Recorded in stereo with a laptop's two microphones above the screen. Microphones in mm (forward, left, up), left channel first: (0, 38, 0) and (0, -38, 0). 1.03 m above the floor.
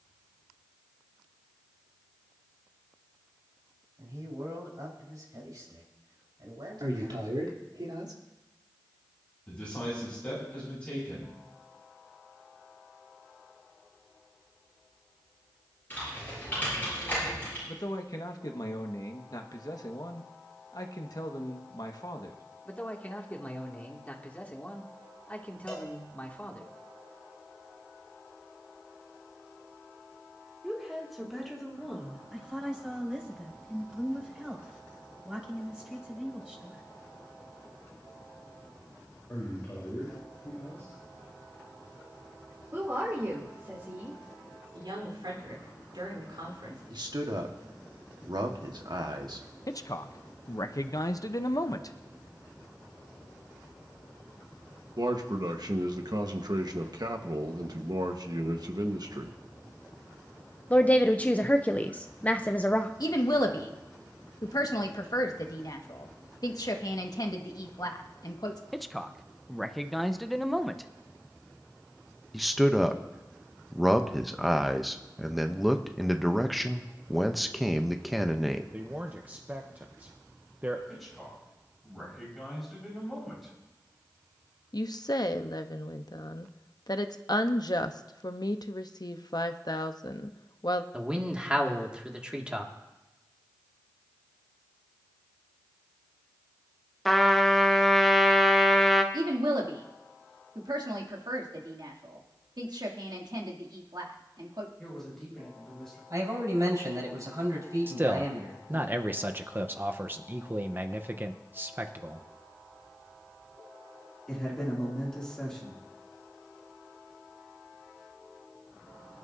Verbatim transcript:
and he whirled up in his heavy stick and went Are you past tired? He asked. The decisive step has been taken. But though I cannot give my own name, not possessing one, I can tell them my father's. But though I cannot give my own name, not possessing one, I can tell them my father's. Your heads are better than one. I thought I saw Elizabeth in the bloom of health, walking in the streets of Ingolstadt. Are you tired? He asked. Who are you? Says he. Young Frederick, during the conference. He stood up, rubbed his eyes. Hitchcock recognized it in a moment. Large production is the concentration of capital into large units of industry. Lord David would choose a Hercules, massive as a rock. Even Willoughby, who personally prefers the D natural, thinks Chopin intended the E flat and quotes Hitchcock recognized it in a moment. He stood up, rubbed his eyes, and then looked in the direction whence came the cannonade. They weren't expectant. Their Hitchcock recognized it in a moment. You say, Levin went on, that it's unjust for me to receive five thousand, while the wind howled through the treetop. Even Willoughby, who personally prefers the D natural, thinks Chopin intended the E flat, and quote, here was a deepening of the mystery. I have already mentioned that it was one hundred feet Still, in diameter. Not every such eclipse offers an equally magnificent spectacle. It had been a momentous session.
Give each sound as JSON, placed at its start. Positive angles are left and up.
{"t": 4.0, "sound": "a man speaking", "side_deg": -50, "distance_m": 5.0}
{"t": 6.8, "sound": "a man speaking", "side_deg": -75, "distance_m": 3.0}
{"t": 9.5, "sound": "a man speaking", "side_deg": 15, "distance_m": 8.5}
{"t": 15.9, "sound": "typing on a keyboard", "side_deg": 25, "distance_m": 8.0}
{"t": 17.7, "sound": "a man speaking", "side_deg": 55, "distance_m": 1.4}
{"t": 22.6, "sound": "a man speaking", "side_deg": 20, "distance_m": 2.5}
{"t": 25.7, "sound": "a cowbell", "side_deg": 15, "distance_m": 3.5}
{"t": 30.6, "sound": "a woman speaking", "side_deg": 0, "distance_m": 2.5}
{"t": 32.3, "sound": "a woman speaking", "side_deg": -10, "distance_m": 5.0}
{"t": 39.3, "sound": "a man speaking", "side_deg": 25, "distance_m": 5.0}
{"t": 42.7, "sound": "a woman speaking", "side_deg": -30, "distance_m": 3.0}
{"t": 44.7, "sound": "a woman speaking", "side_deg": -80, "distance_m": 4.0}
{"t": 46.9, "sound": "a man speaking", "side_deg": -70, "distance_m": 1.5}
{"t": 49.7, "sound": "a man speaking", "side_deg": 50, "distance_m": 0.7}
{"t": 55.0, "sound": "a man speaking", "side_deg": -60, "distance_m": 1.2}
{"t": 60.7, "sound": "a woman speaking", "side_deg": 20, "distance_m": 0.7}
{"t": 63.0, "sound": "a woman speaking", "side_deg": 55, "distance_m": 1.6}
{"t": 68.7, "sound": "a man speaking", "side_deg": 0, "distance_m": 0.8}
{"t": 72.3, "sound": "a man speaking", "side_deg": 0, "distance_m": 0.7}
{"t": 78.7, "sound": "a man speaking", "side_deg": -25, "distance_m": 0.7}
{"t": 80.9, "sound": "a man speaking", "side_deg": 0, "distance_m": 5.0}
{"t": 84.7, "sound": "a woman speaking", "side_deg": 60, "distance_m": 0.9}
{"t": 90.9, "sound": "a man speaking", "side_deg": -15, "distance_m": 2.0}
{"t": 97.0, "sound": "a trumpet", "side_deg": 0, "distance_m": 0.7}
{"t": 99.1, "sound": "a woman speaking", "side_deg": -70, "distance_m": 2.5}
{"t": 104.8, "sound": "a man speaking", "side_deg": 5, "distance_m": 6.5}
{"t": 106.1, "sound": "a man speaking", "side_deg": -50, "distance_m": 5.0}
{"t": 107.9, "sound": "a man speaking", "side_deg": -30, "distance_m": 0.8}
{"t": 114.3, "sound": "a man speaking", "side_deg": 10, "distance_m": 2.5}